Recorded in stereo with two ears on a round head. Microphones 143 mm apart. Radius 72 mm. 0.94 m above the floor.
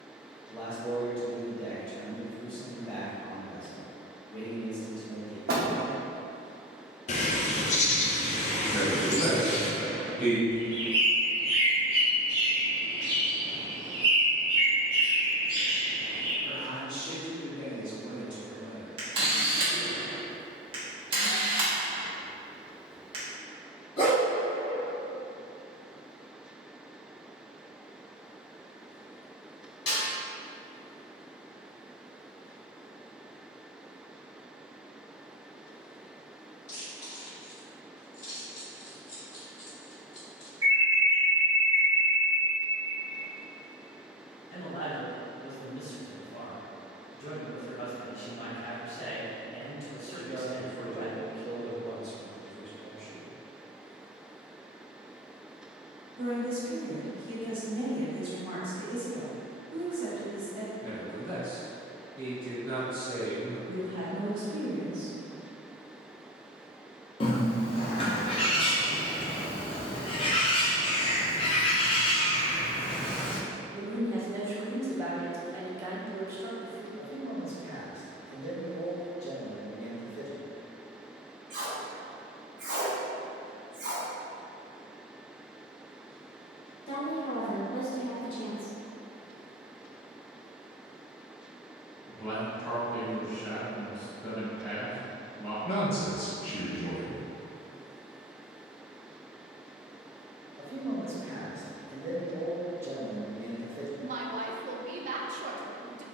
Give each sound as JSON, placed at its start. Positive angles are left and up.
{"t": 0.5, "sound": "a man speaking", "side_deg": 5, "distance_m": 1.5}
{"t": 5.5, "sound": "a door slam", "side_deg": -70, "distance_m": 0.8}
{"t": 7.1, "sound": "a bird", "side_deg": 45, "distance_m": 0.6}
{"t": 8.7, "sound": "a man speaking", "side_deg": 5, "distance_m": 1.9}
{"t": 10.5, "sound": "a bird", "side_deg": -25, "distance_m": 1.7}
{"t": 16.4, "sound": "a man speaking", "side_deg": -5, "distance_m": 1.4}
{"t": 19.0, "sound": "a camera shutter", "side_deg": -35, "distance_m": 1.2}
{"t": 24.0, "sound": "a dog barking", "side_deg": 40, "distance_m": 1.7}
{"t": 29.9, "sound": "a snare drum", "side_deg": 75, "distance_m": 1.6}
{"t": 36.7, "sound": "chewing", "side_deg": 50, "distance_m": 1.8}
{"t": 40.6, "sound": "an alarm", "side_deg": -30, "distance_m": 1.9}
{"t": 44.5, "sound": "a man speaking", "side_deg": 40, "distance_m": 1.4}
{"t": 50.1, "sound": "a man speaking", "side_deg": 0, "distance_m": 1.2}
{"t": 56.2, "sound": "a woman speaking", "side_deg": -35, "distance_m": 1.4}
{"t": 60.8, "sound": "a man speaking", "side_deg": -60, "distance_m": 2.0}
{"t": 63.7, "sound": "a woman speaking", "side_deg": -60, "distance_m": 0.7}
{"t": 67.2, "sound": "a bird", "side_deg": 35, "distance_m": 0.6}
{"t": 73.7, "sound": "a woman speaking", "side_deg": -15, "distance_m": 0.7}
{"t": 77.0, "sound": "a man speaking", "side_deg": 45, "distance_m": 1.1}
{"t": 81.5, "sound": "tape being pulled", "side_deg": -50, "distance_m": 1.8}
{"t": 86.9, "sound": "a woman speaking", "side_deg": 35, "distance_m": 0.9}
{"t": 92.1, "sound": "a man speaking", "side_deg": 5, "distance_m": 1.8}
{"t": 95.7, "sound": "a man speaking", "side_deg": 35, "distance_m": 0.6}
{"t": 100.6, "sound": "a man speaking", "side_deg": -15, "distance_m": 0.7}
{"t": 104.0, "sound": "a woman speaking", "side_deg": -50, "distance_m": 0.5}